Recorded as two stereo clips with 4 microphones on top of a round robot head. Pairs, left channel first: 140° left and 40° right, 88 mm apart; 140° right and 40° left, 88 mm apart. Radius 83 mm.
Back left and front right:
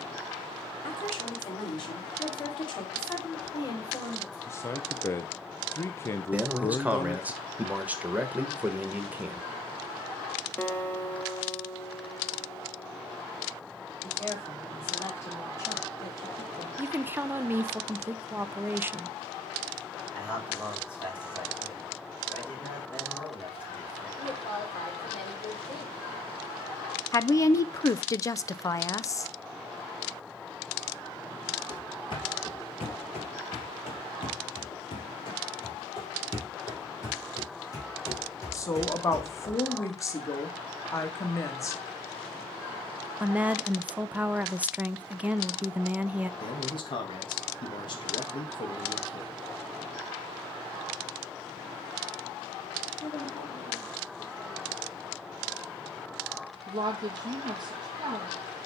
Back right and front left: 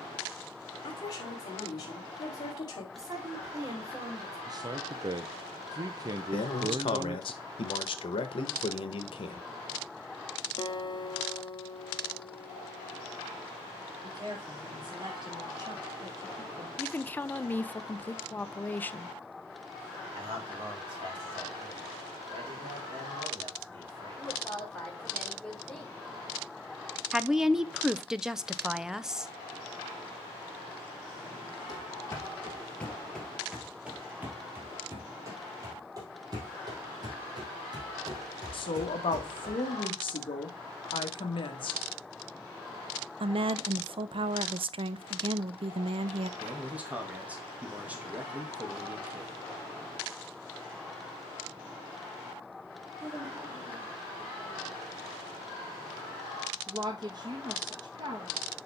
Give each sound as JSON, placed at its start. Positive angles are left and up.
{"t": 0.8, "sound": "a woman speaking", "azimuth_deg": 175, "distance_m": 3.5}
{"t": 2.9, "sound": "a woman speaking", "azimuth_deg": 95, "distance_m": 3.5}
{"t": 4.5, "sound": "a man speaking", "azimuth_deg": 80, "distance_m": 0.6}
{"t": 6.3, "sound": "a man speaking", "azimuth_deg": -115, "distance_m": 1.1}
{"t": 10.6, "sound": "a guitar", "azimuth_deg": -150, "distance_m": 1.2}
{"t": 14.0, "sound": "a woman speaking", "azimuth_deg": 80, "distance_m": 3.0}
{"t": 16.8, "sound": "a woman speaking", "azimuth_deg": -85, "distance_m": 0.6}
{"t": 20.1, "sound": "a man speaking", "azimuth_deg": 70, "distance_m": 4.0}
{"t": 24.2, "sound": "a woman speaking", "azimuth_deg": 140, "distance_m": 5.0}
{"t": 27.1, "sound": "a woman speaking", "azimuth_deg": 120, "distance_m": 0.7}
{"t": 31.7, "sound": "running footsteps", "azimuth_deg": 180, "distance_m": 1.5}
{"t": 38.5, "sound": "a woman speaking", "azimuth_deg": -165, "distance_m": 1.7}
{"t": 43.2, "sound": "a woman speaking", "azimuth_deg": 35, "distance_m": 0.6}
{"t": 46.4, "sound": "a man speaking", "azimuth_deg": 115, "distance_m": 2.0}
{"t": 53.0, "sound": "a woman speaking", "azimuth_deg": 100, "distance_m": 3.0}
{"t": 56.7, "sound": "a woman speaking", "azimuth_deg": 0, "distance_m": 1.4}